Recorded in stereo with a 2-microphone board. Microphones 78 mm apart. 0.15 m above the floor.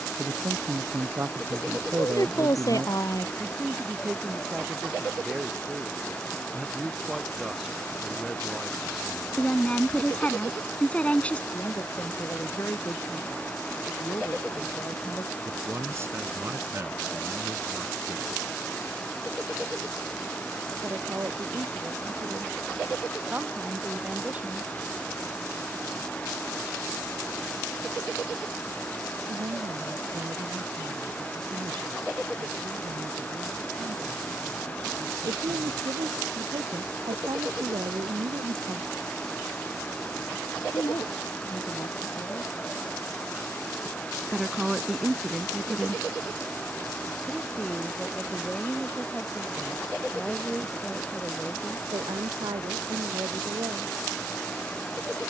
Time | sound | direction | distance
0.2 | a man speaking | 30° right (ahead or behind) | ?
1.9 | a woman speaking | 50° left (ahead or behind) | ?
3.4 | a man speaking | 15° right (ahead or behind) | ?
6.5 | a man speaking | 5° right (ahead or behind) | ?
9.4 | a woman speaking | 20° left (ahead or behind) | ?
11.5 | a woman speaking | 35° left (ahead or behind) | ?
15.4 | a man speaking | 35° right (ahead or behind) | ?
20.8 | a woman speaking | 35° right (ahead or behind) | ?
23.2 | a woman speaking | 20° right (ahead or behind) | ?
29.3 | a woman speaking | 80° right | ?
35.2 | a woman speaking | 70° right (ahead or behind) | ?
40.7 | a woman speaking | 55° left (ahead or behind) | ?
44.3 | a woman speaking | 5° right (ahead or behind) | ?
47.3 | a woman speaking | 5° left (ahead or behind) | ?
51.9 | a woman speaking | 65° right (ahead or behind) | ?